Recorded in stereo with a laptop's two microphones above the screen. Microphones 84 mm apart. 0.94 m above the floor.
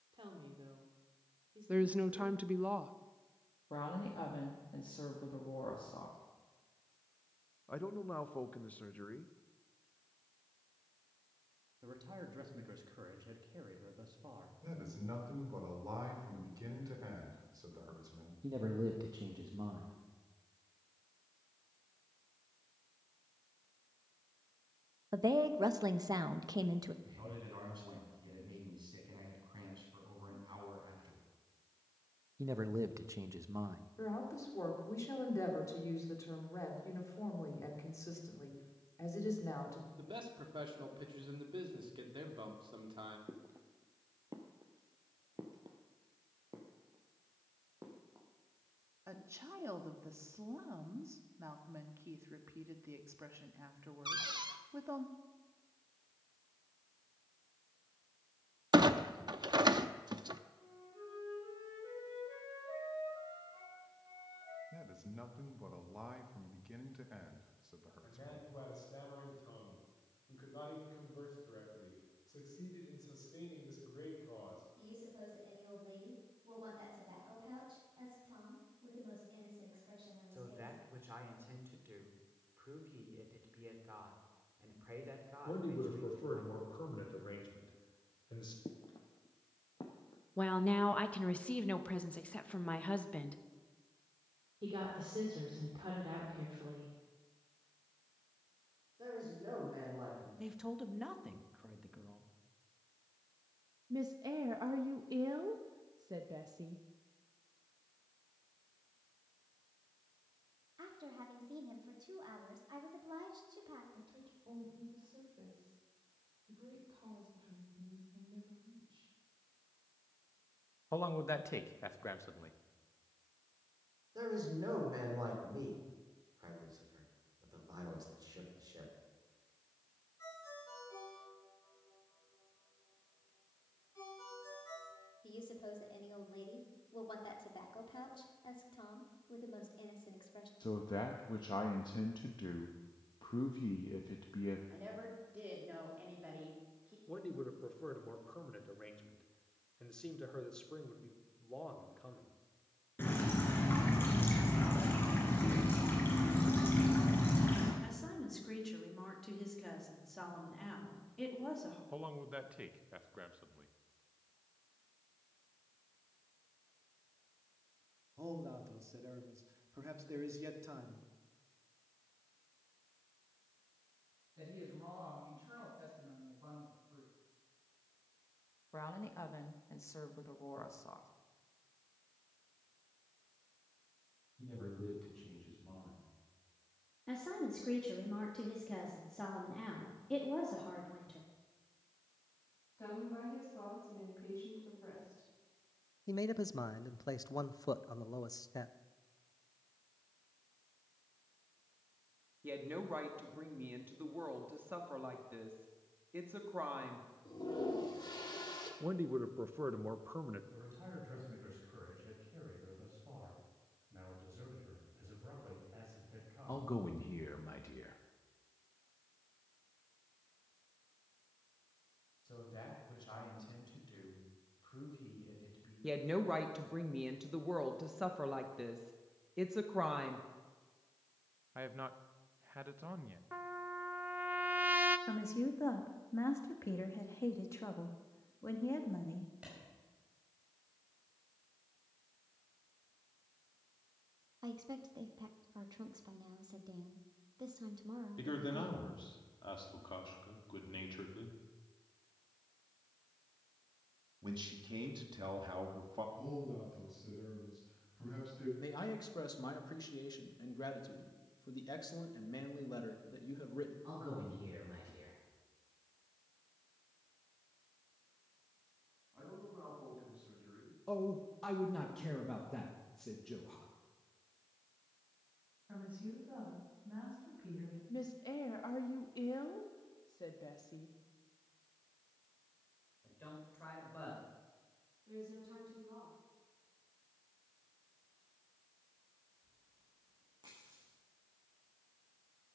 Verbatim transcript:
Tell me, though, is There is this no time to be lost. Brown in the oven and serve with Aurora sauce. I don't allow folk in the surgery. The retired dressmaker's courage had carried her thus far. That is nothing but a lie from beginning to end, said the herdsman. He never lived to change his mind. A vague rustling sound came into it. I held it at arm's length, yet it made me sick, and I had cramps for over an hour afterward. He never lived to change his mind. Throughout this work, we shall endeavor to use the term rent uniformly and consistently, as it is now to... The best professional pitchers in the business get their bumps sometime. A child of the slums, Malcolm and Keith repeated the expression afterward, with a... That is nothing but a lie from beginning to end, said the herdsman. A man who had a stammering tongue, who could not even converse correctly, succeeded in sustaining this great cause. Do you suppose that any old lady will want that tobacco pouch? Asked Tom, with the most innocent expression on his face. So that which I intend to do, prove ye if it be of God, and pray that God... Lundy would have preferred a more permanent arrangement. And While now I can receive no presents except from my husband. He got the scissors and cut it out carefully. There is no man like him. They've told him nothing, cried the girl. Miss Eyre, are you ill? Said Bessie. After having seen him for two hours, I was obliged to pack him. Touch only the surface. The great cause behind things will never reach. How long would that take? Asked Graham suddenly. There is no man like me, cried Lucifer, with a violence that shook the ship. Do you suppose that any old lady will want that tobacco pouch? Asked Tom, with the most innocent expression. So that which I intend to do, prove ye if it be a... I never did know anybody. He... Wendy would have preferred a more permanent arrangement, and it seemed to her that spring would be long in coming. As Simon Screecher remarked to his cousin, Solomon Owl, it was a... How long would that take? Asked Graham suddenly. Hold, Athos, said Aramis. Perhaps there is yet time. That he is wrong, eternal testimony, abundant proof. Brown in the oven and serve with Aurora sauce. He never lived to change his mind. As Simon Screecher remarked to his cousin, Solomon Owl, it was a hard winter. Stung by his thoughts and impatient of rest, he made up his mind and placed one foot on the lowest step. He had no right to bring me into the world to suffer like this. It's a crime. Wendy would have preferred a more permanent... The retired dressmaker's courage had carried her thus far. Now it deserted her as abruptly as it had come. I'll go in here, my dear. So that which I intend to do, prove ye if it be... He had no right to bring me into the world to suffer like this. It's a crime. I have not had it on yet. From his youth up, Master Peter had hated trouble. When he had money... I expect they've packed our trunks by now, said Dan. This time tomorrow... Bigger than ours? Asked Lukashka, good-naturedly. When she came to tell how her fa- Hold, Athos, said Aramis. Perhaps they... May I express my appreciation and gratitude for the excellent and manly letter that you have written. I'll go in here, my dear. I don't allow folk in the surgery. Oh, I would not care about that, said Joe hotly. From his youth up, Master Peter had... Miss Eyre, are you ill? Said Bessie. Don't try to bug. There is no time to be lost.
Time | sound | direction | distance
0.1 | a woman speaking | 80° right | 2.5 m
1.7 | a woman speaking | 15° right (ahead or behind) | 0.6 m
3.7 | a woman speaking | 70° left (ahead or behind) | 1.4 m
7.7 | a man speaking | 20° left (ahead or behind) | 0.6 m
11.8 | a man speaking | 55° right (ahead or behind) | 1.5 m
14.6 | a man speaking | 50° right (ahead or behind) | 2.5 m
18.4 | a man speaking | 55° right (ahead or behind) | 1.1 m
25.1 | a woman speaking | 50° right (ahead or behind) | 0.8 m
27.0 | a man speaking | 65° right (ahead or behind) | 7.5 m
32.4 | a man speaking | 40° right (ahead or behind) | 0.8 m
34.0 | a woman speaking | 40° left (ahead or behind) | 2.5 m
40.0 | a man speaking | 80° right | 2 m
43.3 | footsteps | 35° right (ahead or behind) | 1.8 m
49.1 | a woman speaking | 35° right (ahead or behind) | 1.5 m
54.0 | a cupboard door | 65° right (ahead or behind) | 0.8 m
58.7 | a clunk | 55° right (ahead or behind) | 0.5 m
60.6 | a flute | 65° right (ahead or behind) | 6 m
64.7 | a man speaking | 5° right (ahead or behind) | 0.9 m
68.0 | a man speaking | 50° left (ahead or behind) | 4 m
74.8 | a woman speaking | 85° right | 7 m
80.3 | a man speaking | 30° right (ahead or behind) | 3.5 m
85.4 | a man speaking | 70° left (ahead or behind) | 3.5 m
88.7 | footsteps | 55° left (ahead or behind) | 1.9 m
90.4 | a woman speaking | 15° left (ahead or behind) | 0.8 m
94.6 | a woman speaking | 80° right | 2.5 m
99.0 | a man speaking | 60° right (ahead or behind) | 3.5 m
100.4 | a man speaking | 10° right (ahead or behind) | 1.5 m
103.9 | a woman speaking | 50° right (ahead or behind) | 0.8 m
110.8 | a woman speaking | 55° right (ahead or behind) | 2 m
113.9 | a woman speaking | 80° right | 5 m
120.9 | a man speaking | 35° left (ahead or behind) | 0.7 m
124.2 | a man speaking | 50° right (ahead or behind) | 3 m
130.2 | a ringtone | 35° left (ahead or behind) | 7 m
135.2 | a woman speaking | 75° left (ahead or behind) | 2 m
140.6 | a man speaking | 60° left (ahead or behind) | 0.9 m
144.7 | a woman speaking | 20° right (ahead or behind) | 2.5 m
147.1 | a man speaking | 10° left (ahead or behind) | 2 m
153.0 | dripping | 25° left (ahead or behind) | 2.5 m
157.8 | a woman speaking | 5° left (ahead or behind) | 2 m
161.9 | a man speaking | 15° right (ahead or behind) | 0.9 m
168.2 | a man speaking | 40° right (ahead or behind) | 1.9 m
174.4 | a woman speaking | 50° right (ahead or behind) | 8.5 m
178.7 | a woman speaking | 35° left (ahead or behind) | 1.0 m
184.4 | a man speaking | 10° left (ahead or behind) | 5.5 m
187.1 | a woman speaking | 10° left (ahead or behind) | 1.3 m
192.8 | a woman speaking | 35° left (ahead or behind) | 6 m
196.1 | a man speaking | 45° left (ahead or behind) | 0.5 m
202.4 | a woman speaking | 25° right (ahead or behind) | 1.9 m
207.2 | a toilet flushing | 60° left (ahead or behind) | 2 m
208.8 | a man speaking | 30° right (ahead or behind) | 0.7 m
210.5 | a man speaking | 35° right (ahead or behind) | 5 m
216.5 | a man speaking | 35° left (ahead or behind) | 0.9 m
222.2 | a man speaking | 70° left (ahead or behind) | 4 m
225.8 | a woman speaking | 5° right (ahead or behind) | 0.8 m
231.6 | a man speaking | 25° right (ahead or behind) | 0.5 m
233.3 | a trumpet | 20° right (ahead or behind) | 0.5 m
235.1 | a woman speaking | 35° left (ahead or behind) | 1.8 m
239.4 | a clap | 15° right (ahead or behind) | 4.5 m
244.4 | a woman speaking | 55° right (ahead or behind) | 1.1 m
248.2 | a man speaking | 70° left (ahead or behind) | 2 m
254.2 | a man speaking | 65° right (ahead or behind) | 1.9 m
256.1 | a man speaking | centre (ahead or behind) | 4.5 m
258.6 | a man speaking | 55° left (ahead or behind) | 1.5 m
263.8 | a man speaking | 50° right (ahead or behind) | 7.5 m
269.1 | a man speaking | 15° right (ahead or behind) | 6.5 m
270.9 | a man speaking | 5° left (ahead or behind) | 1.1 m
275.7 | a woman speaking | 20° right (ahead or behind) | 6 m
277.9 | a woman speaking | 50° left (ahead or behind) | 1.8 m
283.0 | a man speaking | 25° left (ahead or behind) | 4 m
285.1 | a woman speaking | 60° right (ahead or behind) | 8.5 m
289.4 | a dropped coin | 60° right (ahead or behind) | 7 m